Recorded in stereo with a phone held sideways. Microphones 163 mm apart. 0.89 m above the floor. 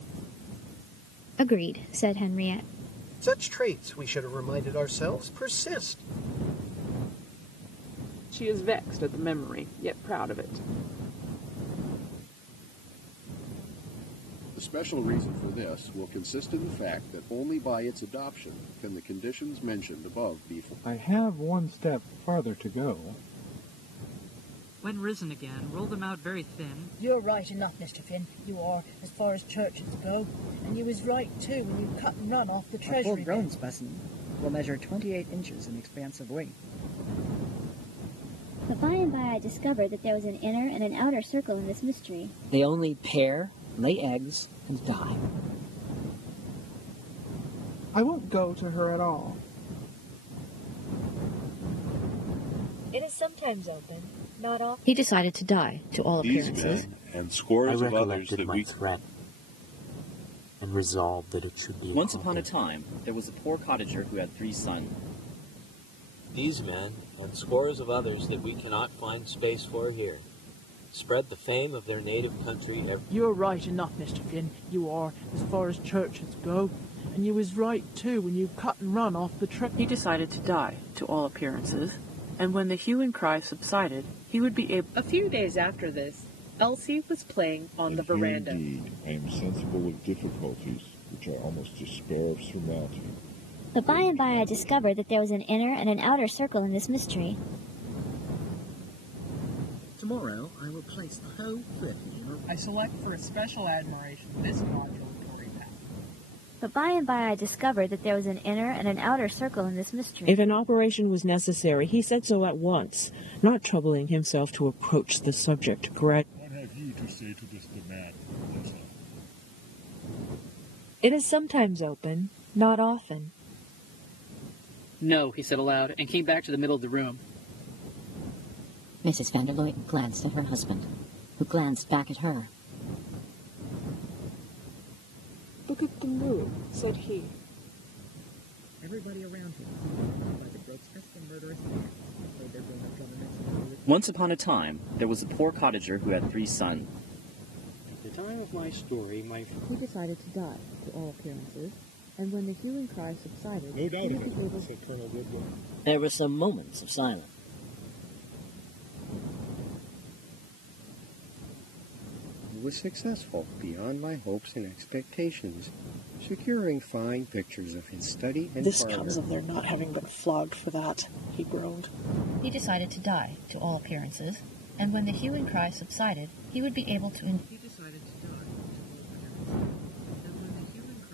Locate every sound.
1.4 s a woman speaking: 50° left (ahead or behind)
3.2 s a man speaking: 10° left (ahead or behind)
8.3 s a woman speaking: 10° left (ahead or behind)
14.6 s a man speaking: 55° left (ahead or behind)
20.9 s a man speaking: 45° left (ahead or behind)
24.8 s a man speaking: centre (ahead or behind)
27.0 s a woman speaking: 65° left (ahead or behind)
32.9 s a man speaking: 5° right (ahead or behind)
38.7 s a woman speaking: 55° right (ahead or behind)
42.5 s a man speaking: 35° right (ahead or behind)
47.9 s a woman speaking: 40° left (ahead or behind)
52.9 s a woman speaking: 45° right (ahead or behind)
54.9 s a woman speaking: 55° left (ahead or behind)
56.2 s a man speaking: 55° left (ahead or behind)
57.7 s a man speaking: 30° left (ahead or behind)
61.9 s a man speaking: 60° left (ahead or behind)
66.4 s a man speaking: 35° left (ahead or behind)
73.1 s a woman speaking: 5° right (ahead or behind)
79.8 s a woman speaking: 15° right (ahead or behind)
85.0 s a woman speaking: 65° right (ahead or behind)
87.9 s a man speaking: 50° left (ahead or behind)
93.8 s a woman speaking: 40° left (ahead or behind)
100.0 s a man speaking: 25° left (ahead or behind)
102.5 s a woman speaking: 60° right (ahead or behind)
106.6 s a woman speaking: 10° right (ahead or behind)
110.3 s a woman speaking: 50° left (ahead or behind)
116.3 s a man speaking: 70° right (ahead or behind)
121.0 s a woman speaking: 45° right (ahead or behind)
125.0 s a man speaking: 60° left (ahead or behind)
129.0 s a woman speaking: 35° right (ahead or behind)
135.7 s a woman speaking: 40° left (ahead or behind)
138.8 s a man speaking: 80° right
143.9 s a man speaking: 60° right (ahead or behind)
147.9 s a man speaking: 50° left (ahead or behind)
149.7 s a woman speaking: 20° right (ahead or behind)
153.7 s a man speaking: 55° right (ahead or behind)
155.9 s a man speaking: 50° left (ahead or behind)
162.5 s a man speaking: 60° right (ahead or behind)
168.6 s a woman speaking: 40° left (ahead or behind)
172.4 s a woman speaking: 55° right (ahead or behind)
177.5 s a woman speaking: 85° left